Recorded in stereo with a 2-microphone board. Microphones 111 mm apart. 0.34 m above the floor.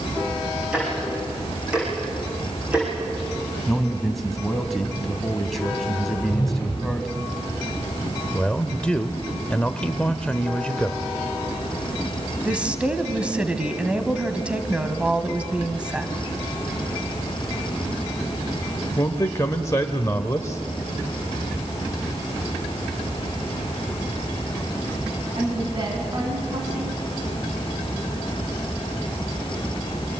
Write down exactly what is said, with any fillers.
Knowing Vincent's loyalty to Holy Church and his obedience to authority. Well, do, and I'll keep watch on you as you go. This state of lucidity enabled her to take note of all that was being said. Won't they come inside the Nautilus? And the bed on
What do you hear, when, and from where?
0.7 s ticking: 10° right (ahead or behind), 9.5 m
3.7 s a man speaking: centre (ahead or behind), 2.5 m
6.1 s a whoosh: 30° left (ahead or behind), 4 m
8.3 s a man speaking: 10° left (ahead or behind), 0.8 m
12.4 s a woman speaking: 10° right (ahead or behind), 1.8 m
19.0 s a man speaking: 30° left (ahead or behind), 1.2 m
25.4 s a woman speaking: 40° right (ahead or behind), 3 m